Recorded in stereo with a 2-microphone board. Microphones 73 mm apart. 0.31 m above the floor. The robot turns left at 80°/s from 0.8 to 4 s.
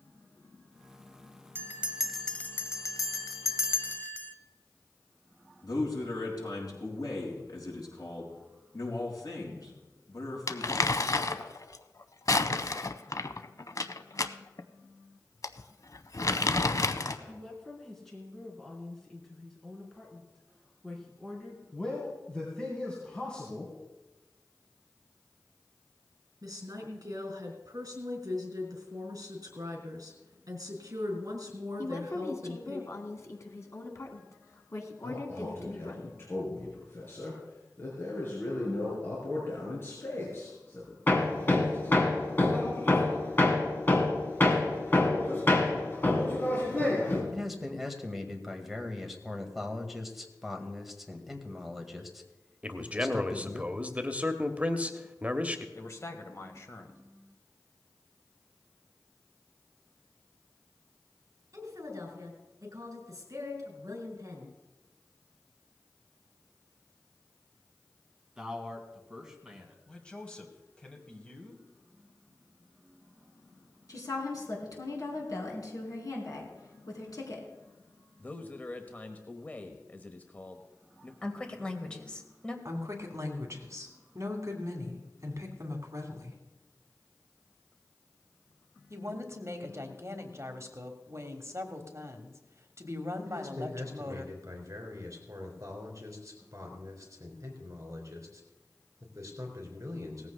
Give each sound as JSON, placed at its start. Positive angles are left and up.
{"t": 1.6, "sound": "a bell", "azimuth_deg": -135, "distance_m": 0.7}
{"t": 5.6, "sound": "a man speaking", "side_deg": 65, "distance_m": 4.5}
{"t": 10.5, "sound": "crumpling", "side_deg": 50, "distance_m": 0.7}
{"t": 17.3, "sound": "a woman speaking", "side_deg": 5, "distance_m": 3.5}
{"t": 21.7, "sound": "a man speaking", "side_deg": 15, "distance_m": 3.0}
{"t": 26.4, "sound": "a woman speaking", "side_deg": -55, "distance_m": 3.5}
{"t": 31.8, "sound": "a woman speaking", "side_deg": 45, "distance_m": 2.0}
{"t": 35.0, "sound": "a man speaking", "side_deg": 35, "distance_m": 4.0}
{"t": 41.1, "sound": "hammering", "side_deg": 30, "distance_m": 3.0}
{"t": 47.3, "sound": "a man speaking", "side_deg": -5, "distance_m": 1.7}
{"t": 52.6, "sound": "a man speaking", "side_deg": -20, "distance_m": 1.0}
{"t": 55.8, "sound": "a man speaking", "side_deg": 45, "distance_m": 1.6}
{"t": 61.5, "sound": "a woman speaking", "side_deg": -50, "distance_m": 4.0}
{"t": 68.4, "sound": "a man speaking", "side_deg": -10, "distance_m": 2.5}
{"t": 69.9, "sound": "a man speaking", "side_deg": 15, "distance_m": 2.5}
{"t": 73.9, "sound": "a woman speaking", "side_deg": 55, "distance_m": 4.0}
{"t": 78.2, "sound": "a man speaking", "side_deg": 20, "distance_m": 1.0}
{"t": 81.2, "sound": "a woman speaking", "side_deg": 15, "distance_m": 1.7}
{"t": 82.7, "sound": "a woman speaking", "side_deg": -45, "distance_m": 2.5}
{"t": 88.9, "sound": "a woman speaking", "side_deg": -40, "distance_m": 1.5}
{"t": 93.2, "sound": "a man speaking", "side_deg": -45, "distance_m": 3.5}